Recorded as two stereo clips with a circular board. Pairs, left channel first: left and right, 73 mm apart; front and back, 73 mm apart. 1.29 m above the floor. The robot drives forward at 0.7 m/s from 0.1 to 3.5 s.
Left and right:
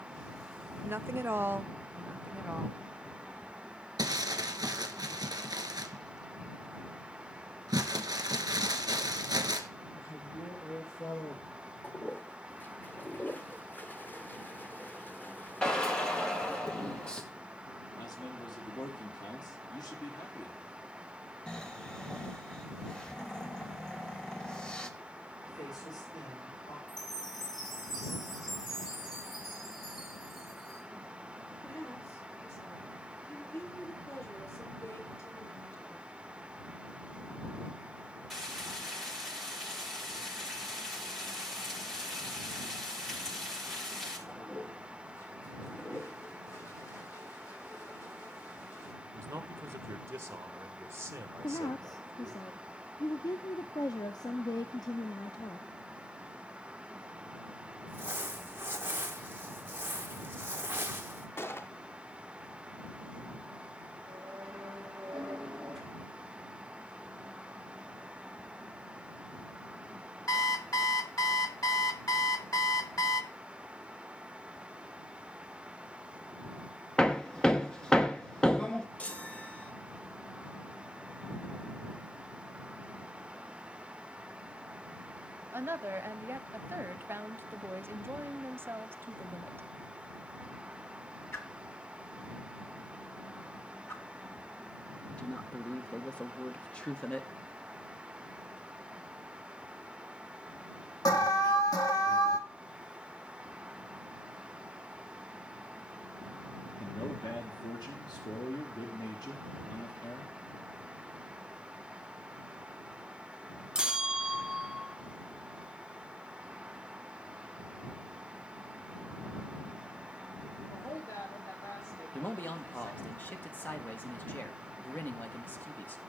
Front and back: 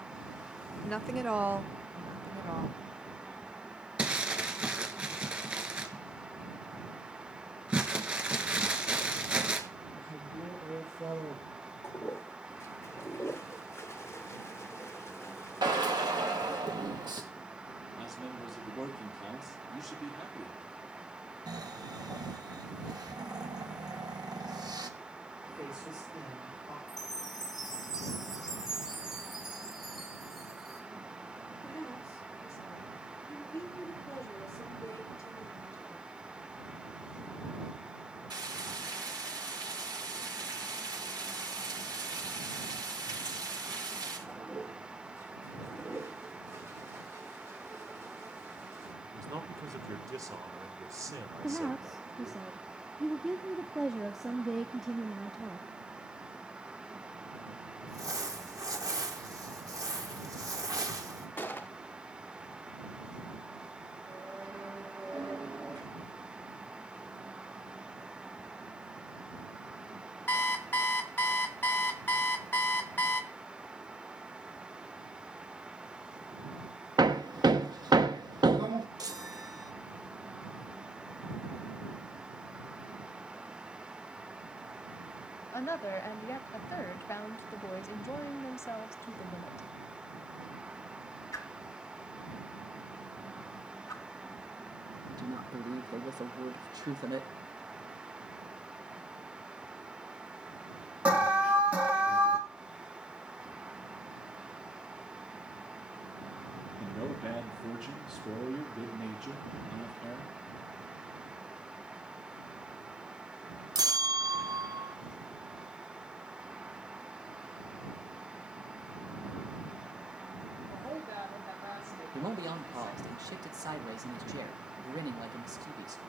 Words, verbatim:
Nothing at all. Nothing at all. As members of the working class, you should be happy. Faces in hot. Perhaps, I said, it will give you the pleasure of some day continuing my talk. Not because of your dishonor and your sin, I said that. Perhaps, he said, you will give me the pleasure of some day continuing our talk. Another and yet a third found the boys enjoying themselves to the limit. I do not believe there was a word of truth in it. And no bad fortune spoil your good nature, Aunt Harry? He went beyond pause and shifted sideways in his chair, grinning like a mischievous.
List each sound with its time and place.
0.8 s a woman speaking: 55° right, 0.6 m; by 2.8 s 165° right, 1.3 m
4.0 s crumpling: 110° right, 1.6 m
9.9 s a man speaking: 130° left, 1.4 m
11.8 s a toilet flushing: 35° left, 0.6 m
15.6 s a drill: 170° left, 1.8 m
18.0 s a man speaking: 95° left, 3 m
21.5 s snoring: 165° left, 1.0 m
25.4 s a man speaking: 100° left, 6.5 m
26.9 s a chime: 90° left, 7.5 m
31.6 s a woman speaking: 45° left, 4.5 m
38.3 s frying: straight behind, 5.5 m
44.3 s a toilet flushing: 130° left, 3 m
49.0 s a man speaking: 140° right, 1.6 m
51.4 s a woman speaking: 95° left, 0.5 m
57.9 s crumpling: 150° right, 1.4 m
61.4 s a gunshot: 50° left, 0.6 m
64.0 s a squeak: straight behind, 6 m
70.3 s an alarm clock: 60° left, 1.1 m
77.0 s hammering: 170° left, 0.7 m
79.0 s a chime: 160° left, 1.0 m
85.5 s a woman speaking: 40° right, 0.6 m
91.3 s a whoosh: 40° left, 1.6 m
95.1 s a woman speaking: 165° left, 0.9 m
101.0 s an alarm: 110° left, 1.7 m
106.8 s a man speaking: 100° left, 1.9 m
113.8 s a bell: 170° right, 0.7 m
120.7 s a woman speaking: 130° left, 3.5 m
122.1 s a man speaking: 155° left, 1.5 m